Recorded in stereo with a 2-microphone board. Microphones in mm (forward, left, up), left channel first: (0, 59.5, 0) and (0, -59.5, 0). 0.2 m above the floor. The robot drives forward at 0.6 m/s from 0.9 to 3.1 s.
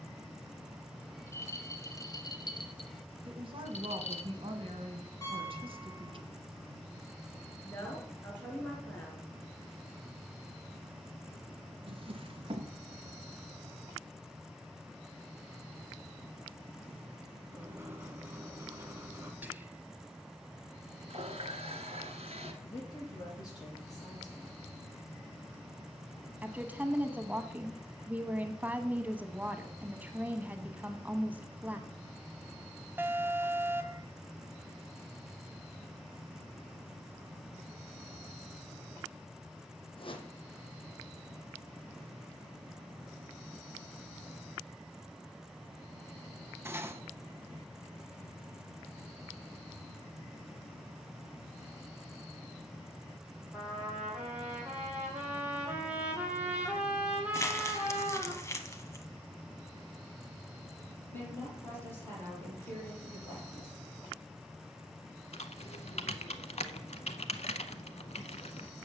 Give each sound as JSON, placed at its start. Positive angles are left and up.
{"t": 1.2, "sound": "a rattle", "side_deg": 20, "distance_m": 1.6}
{"t": 3.2, "sound": "a woman speaking", "side_deg": -50, "distance_m": 1.6}
{"t": 5.2, "sound": "a piano", "side_deg": 30, "distance_m": 3.0}
{"t": 7.6, "sound": "a woman speaking", "side_deg": 15, "distance_m": 4.0}
{"t": 11.9, "sound": "a drawer", "side_deg": -50, "distance_m": 1.2}
{"t": 17.5, "sound": "writing", "side_deg": -20, "distance_m": 1.4}
{"t": 19.4, "sound": "whispering", "side_deg": -15, "distance_m": 1.0}
{"t": 21.1, "sound": "a running tap", "side_deg": -60, "distance_m": 1.4}
{"t": 22.6, "sound": "a woman speaking", "side_deg": 35, "distance_m": 5.5}
{"t": 26.4, "sound": "a woman speaking", "side_deg": -15, "distance_m": 1.1}
{"t": 33.0, "sound": "an alarm", "side_deg": -20, "distance_m": 0.7}
{"t": 40.0, "sound": "a whoosh", "side_deg": 50, "distance_m": 1.3}
{"t": 46.6, "sound": "cutlery clinking", "side_deg": -20, "distance_m": 0.7}
{"t": 53.5, "sound": "a trumpet", "side_deg": -10, "distance_m": 2.5}
{"t": 57.3, "sound": "crumpling", "side_deg": 25, "distance_m": 1.0}
{"t": 61.1, "sound": "a woman speaking", "side_deg": 20, "distance_m": 5.0}
{"t": 65.3, "sound": "typing on a keyboard", "side_deg": 65, "distance_m": 0.7}